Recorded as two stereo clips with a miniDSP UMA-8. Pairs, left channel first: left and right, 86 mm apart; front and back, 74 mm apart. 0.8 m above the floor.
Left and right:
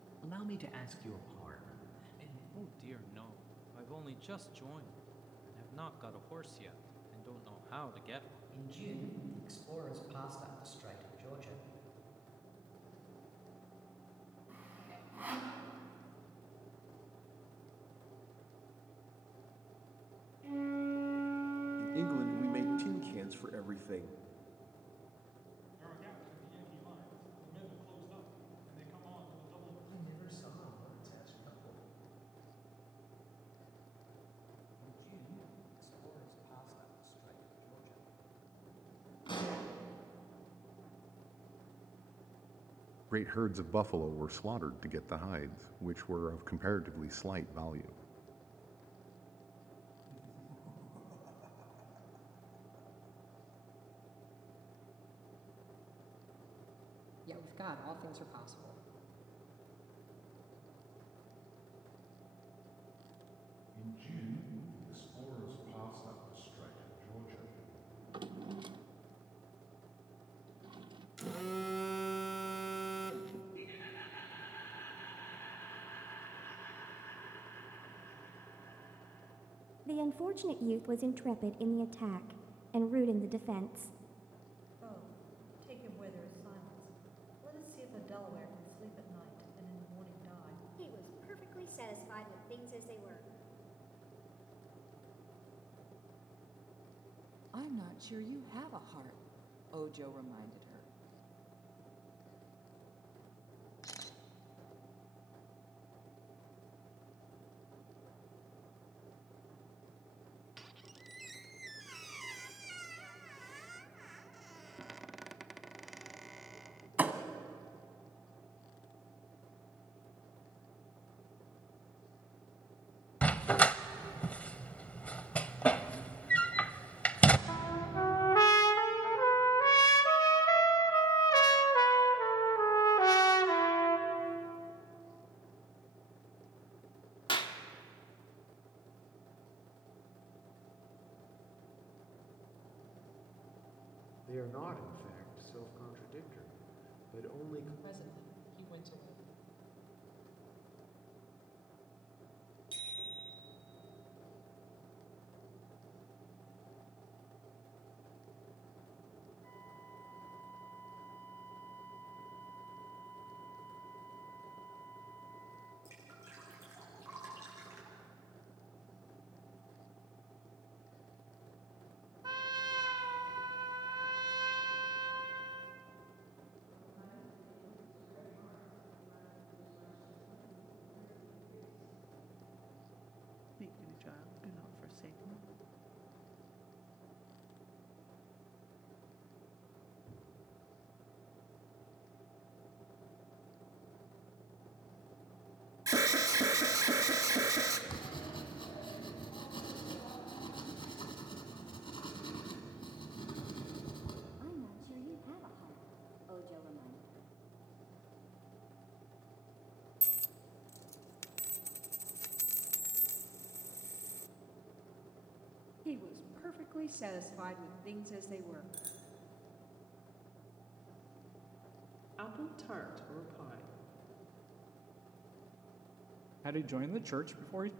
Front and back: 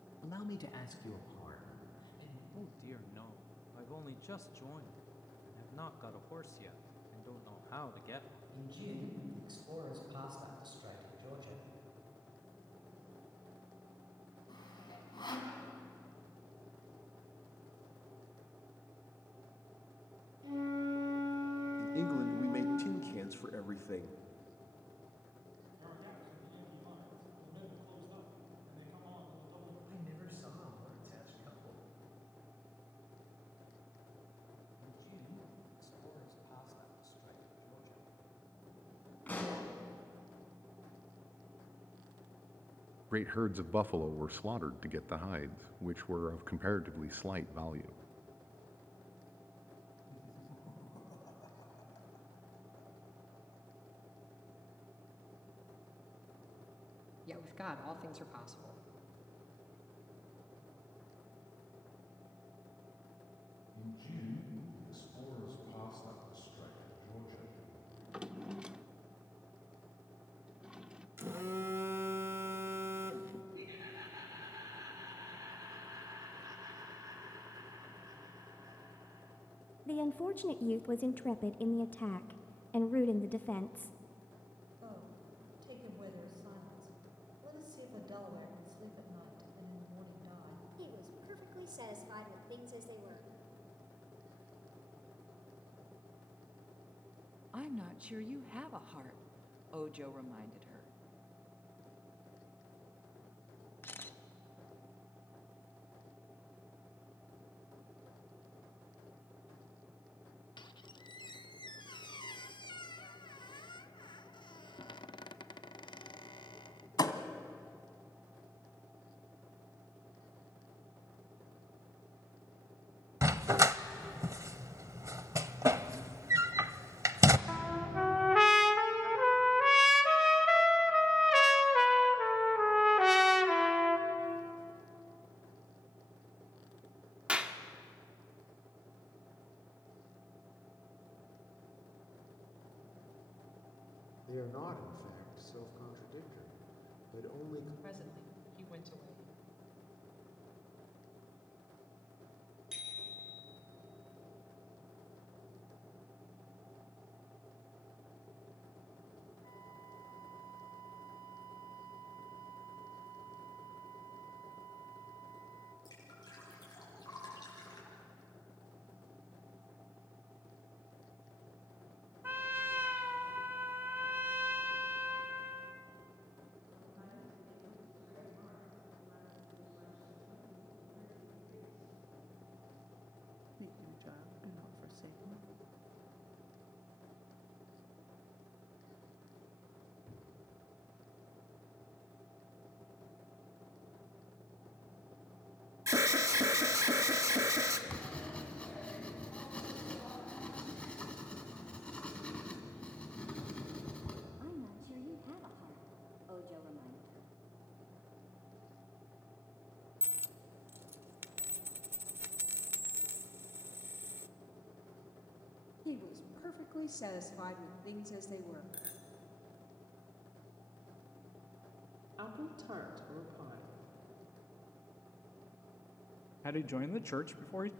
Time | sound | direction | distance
0.2 | a man speaking | 30° left | 0.8 m
2.5 | a man speaking | straight ahead | 0.8 m
8.5 | a man speaking | 175° right | 5 m
14.5 | sawing | 20° right | 5 m
20.4 | a flute | 160° right | 5 m
21.8 | a man speaking | 35° right | 1.3 m
25.8 | a man speaking | 170° right | 6 m
29.9 | a man speaking | 115° left | 3.5 m
34.8 | a man speaking | 40° left | 4 m
39.3 | a pop | 70° left | 5.5 m
43.1 | a man speaking | 130° right | 0.5 m
50.1 | laughter | 35° right | 5.5 m
57.3 | a man speaking | 100° right | 1.4 m
63.7 | a man speaking | 25° right | 5.5 m
68.0 | a drawer | 100° right | 0.6 m
71.2 | a phone buzzing | straight behind | 1.0 m
73.5 | laughter | 150° left | 2.5 m
79.9 | a woman speaking | 45° right | 0.6 m
84.8 | a woman speaking | 160° right | 4 m
90.8 | a woman speaking | 165° left | 2.5 m
97.5 | a woman speaking | 110° right | 1.1 m
103.8 | a camera shutter | 55° left | 0.8 m
110.6 | a squeak | straight ahead | 0.7 m
117.0 | a thud | 20° right | 1.4 m
123.2 | a dog barking | 160° left | 0.7 m
127.5 | a trumpet | 95° left | 1.4 m
137.3 | a clap | 105° left | 1.3 m
144.3 | a man speaking | 20° left | 2.5 m
147.8 | a woman speaking | 75° left | 3 m
152.7 | a bicycle bell | 100° left | 7.5 m
159.4 | a flute | 25° left | 1.3 m
165.8 | dripping | 35° right | 9.5 m
172.2 | a trumpet | 120° right | 1.7 m
176.8 | a woman speaking | 125° right | 9 m
183.6 | a man speaking | 170° right | 1.2 m
190.1 | a cupboard door | 75° left | 1.4 m
195.9 | an alarm | 135° right | 1.5 m
197.9 | writing | 75° left | 2.5 m
204.4 | a woman speaking | 135° right | 1.5 m
210.0 | a dropped coin | 135° left | 0.6 m
215.8 | a woman speaking | 20° right | 1.9 m
218.7 | a bicycle bell | 110° left | 2 m
222.2 | a woman speaking | 175° right | 2 m
226.4 | a man speaking | 45° right | 0.8 m